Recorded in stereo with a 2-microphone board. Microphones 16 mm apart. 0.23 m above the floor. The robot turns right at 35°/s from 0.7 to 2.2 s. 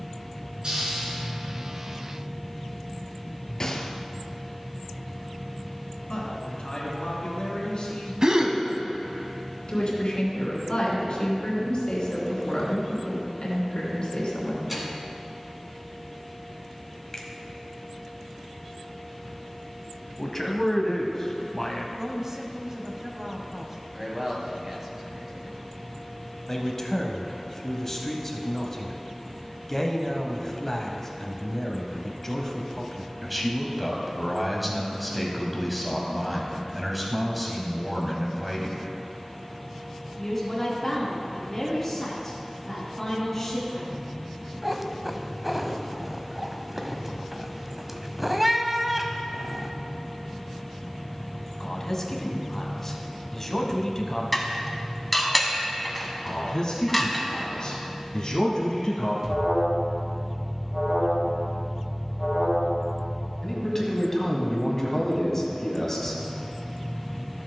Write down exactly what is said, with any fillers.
To which Krishnamurti replied that she heard him say so before other people and had heard him say so when alone. Whichever it is, my only symptoms of a febrile palsy. Very well, yes. They returned through the streets of Nottingham, gay now with flags and merry with a joyful populace. As she looked up, her eyes unmistakably sought mine, and her smile seemed warm and inviting. Here's what I found at the very site of that final shipwreck. God has given you eyes. It is your duty to guard. God has given you eyes. It is your duty to guard. Any particular time when you want your holidays? He asks.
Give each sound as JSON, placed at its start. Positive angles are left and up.
{"t": 0.6, "sound": "a hiss", "side_deg": -55, "distance_m": 2.0}
{"t": 3.6, "sound": "a gunshot", "side_deg": 40, "distance_m": 0.8}
{"t": 6.1, "sound": "a man speaking", "side_deg": 60, "distance_m": 2.5}
{"t": 8.2, "sound": "a gasp", "side_deg": -45, "distance_m": 0.8}
{"t": 9.7, "sound": "a woman speaking", "side_deg": 60, "distance_m": 3.0}
{"t": 14.7, "sound": "a microwave", "side_deg": -10, "distance_m": 1.8}
{"t": 17.1, "sound": "a finger snap", "side_deg": 25, "distance_m": 1.2}
{"t": 20.2, "sound": "a man speaking", "side_deg": 15, "distance_m": 1.1}
{"t": 22.0, "sound": "a woman speaking", "side_deg": -20, "distance_m": 1.1}
{"t": 23.9, "sound": "a man speaking", "side_deg": -25, "distance_m": 1.7}
{"t": 26.5, "sound": "a man speaking", "side_deg": 20, "distance_m": 1.0}
{"t": 33.2, "sound": "a man speaking", "side_deg": 0, "distance_m": 1.3}
{"t": 40.2, "sound": "a woman speaking", "side_deg": 10, "distance_m": 3.0}
{"t": 44.6, "sound": "a cat meowing", "side_deg": -10, "distance_m": 0.6}
{"t": 51.6, "sound": "a man speaking", "side_deg": 20, "distance_m": 1.2}
{"t": 54.3, "sound": "dishes clattering", "side_deg": 5, "distance_m": 1.0}
{"t": 56.2, "sound": "a man speaking", "side_deg": 40, "distance_m": 1.4}
{"t": 59.2, "sound": "an alarm", "side_deg": -40, "distance_m": 2.5}
{"t": 63.4, "sound": "a man speaking", "side_deg": 25, "distance_m": 1.8}